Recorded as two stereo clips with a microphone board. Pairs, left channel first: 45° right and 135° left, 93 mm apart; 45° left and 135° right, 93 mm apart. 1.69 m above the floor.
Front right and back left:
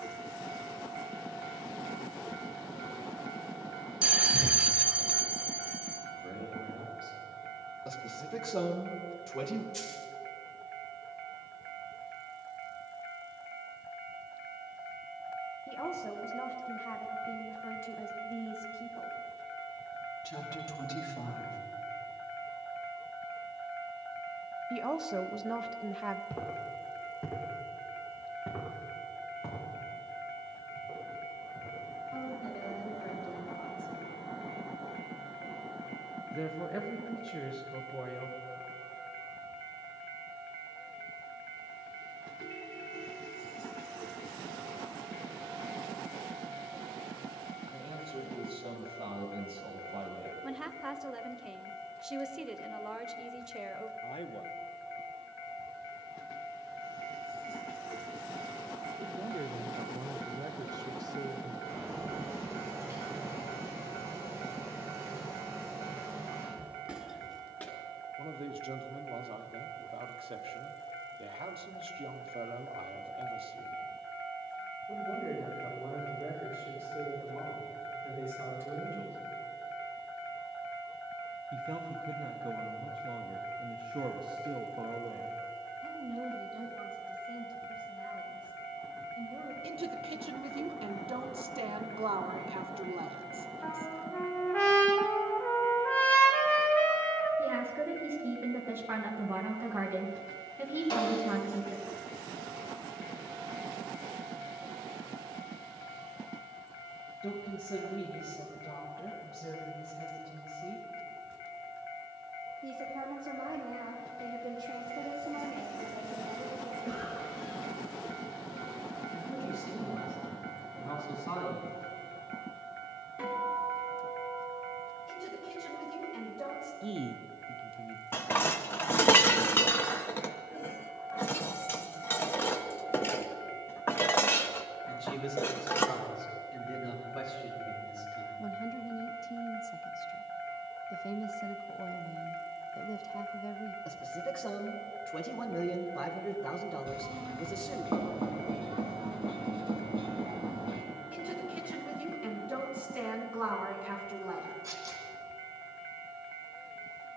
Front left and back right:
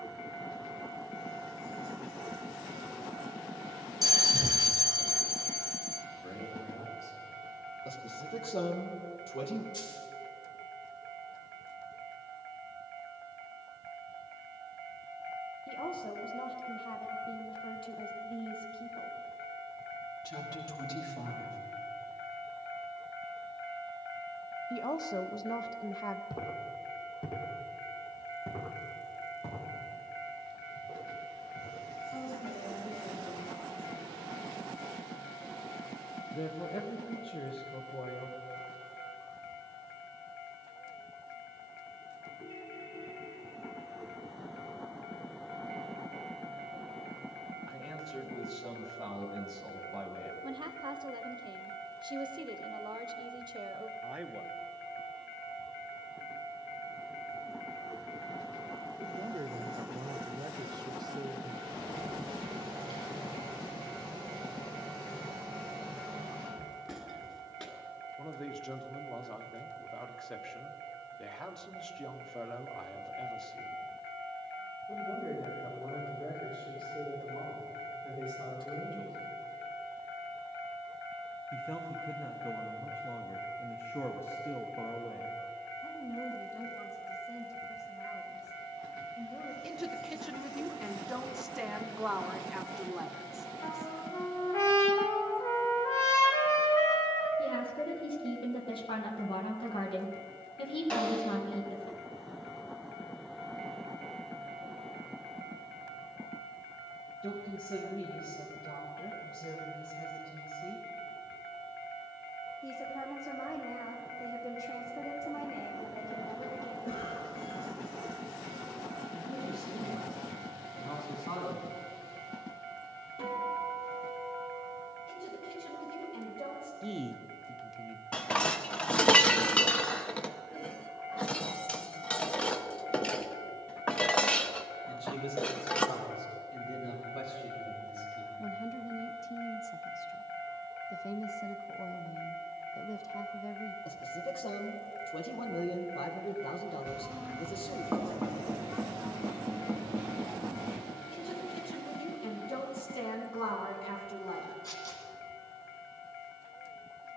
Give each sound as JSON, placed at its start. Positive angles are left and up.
{"t": 4.0, "sound": "a bell", "azimuth_deg": -155, "distance_m": 0.7}
{"t": 6.1, "sound": "a man speaking", "azimuth_deg": 105, "distance_m": 3.5}
{"t": 7.8, "sound": "a man speaking", "azimuth_deg": 40, "distance_m": 1.9}
{"t": 9.7, "sound": "a dropped coin", "azimuth_deg": 40, "distance_m": 2.0}
{"t": 15.7, "sound": "a woman speaking", "azimuth_deg": 20, "distance_m": 1.4}
{"t": 20.2, "sound": "a woman speaking", "azimuth_deg": 0, "distance_m": 3.5}
{"t": 24.7, "sound": "a woman speaking", "azimuth_deg": 55, "distance_m": 0.6}
{"t": 26.3, "sound": "footsteps", "azimuth_deg": 25, "distance_m": 2.5}
{"t": 32.1, "sound": "a woman speaking", "azimuth_deg": 30, "distance_m": 5.0}
{"t": 36.3, "sound": "a man speaking", "azimuth_deg": 35, "distance_m": 1.1}
{"t": 42.4, "sound": "a ringtone", "azimuth_deg": 10, "distance_m": 3.5}
{"t": 47.7, "sound": "a man speaking", "azimuth_deg": 135, "distance_m": 2.5}
{"t": 50.4, "sound": "a woman speaking", "azimuth_deg": -145, "distance_m": 0.7}
{"t": 54.0, "sound": "a man speaking", "azimuth_deg": -55, "distance_m": 0.7}
{"t": 59.0, "sound": "a man speaking", "azimuth_deg": 180, "distance_m": 0.6}
{"t": 61.6, "sound": "boiling", "azimuth_deg": 75, "distance_m": 6.5}
{"t": 66.6, "sound": "footsteps", "azimuth_deg": 155, "distance_m": 1.7}
{"t": 68.2, "sound": "a man speaking", "azimuth_deg": 130, "distance_m": 1.0}
{"t": 74.9, "sound": "a man speaking", "azimuth_deg": 70, "distance_m": 7.0}
{"t": 81.5, "sound": "a man speaking", "azimuth_deg": 105, "distance_m": 1.0}
{"t": 85.8, "sound": "a woman speaking", "azimuth_deg": 105, "distance_m": 1.6}
{"t": 89.6, "sound": "a woman speaking", "azimuth_deg": 140, "distance_m": 0.9}
{"t": 93.6, "sound": "a trumpet", "azimuth_deg": 15, "distance_m": 1.7}
{"t": 97.4, "sound": "a woman speaking", "azimuth_deg": 70, "distance_m": 2.0}
{"t": 100.9, "sound": "a snare drum", "azimuth_deg": -30, "distance_m": 2.5}
{"t": 107.2, "sound": "a woman speaking", "azimuth_deg": 10, "distance_m": 2.5}
{"t": 112.6, "sound": "a woman speaking", "azimuth_deg": 100, "distance_m": 3.5}
{"t": 116.8, "sound": "a cough", "azimuth_deg": 35, "distance_m": 3.5}
{"t": 119.1, "sound": "a man speaking", "azimuth_deg": 5, "distance_m": 6.0}
{"t": 123.2, "sound": "a guitar", "azimuth_deg": 60, "distance_m": 5.0}
{"t": 125.1, "sound": "a woman speaking", "azimuth_deg": 40, "distance_m": 6.0}
{"t": 126.8, "sound": "a man speaking", "azimuth_deg": 140, "distance_m": 0.7}
{"t": 128.1, "sound": "dishes clattering", "azimuth_deg": -15, "distance_m": 0.7}
{"t": 134.9, "sound": "a man speaking", "azimuth_deg": 35, "distance_m": 4.0}
{"t": 138.4, "sound": "a woman speaking", "azimuth_deg": 0, "distance_m": 0.8}
{"t": 143.8, "sound": "a man speaking", "azimuth_deg": 35, "distance_m": 1.5}
{"t": 146.9, "sound": "knocking", "azimuth_deg": 150, "distance_m": 1.8}
{"t": 151.1, "sound": "a woman speaking", "azimuth_deg": 60, "distance_m": 3.0}
{"t": 154.6, "sound": "tearing paper", "azimuth_deg": 90, "distance_m": 2.5}